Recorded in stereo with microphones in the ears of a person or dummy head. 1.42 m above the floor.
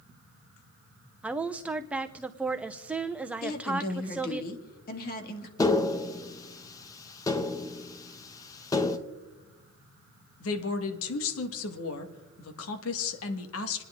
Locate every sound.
1.2 s a woman speaking: centre (ahead or behind), 0.9 m
3.4 s a woman speaking: 40° left (ahead or behind), 2 m
5.6 s tapping: 10° left (ahead or behind), 1.0 m
10.4 s a woman speaking: 75° left (ahead or behind), 1.8 m